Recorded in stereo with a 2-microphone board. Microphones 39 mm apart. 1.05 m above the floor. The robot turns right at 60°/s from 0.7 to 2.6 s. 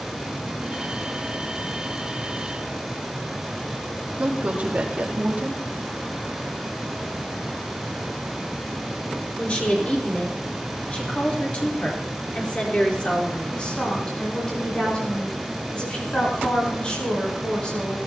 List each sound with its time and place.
4.2 s a woman speaking: 40° right (ahead or behind), 1.7 m
9.4 s a woman speaking: 35° left (ahead or behind), 4.5 m
13.5 s a woman speaking: 25° left (ahead or behind), 9.5 m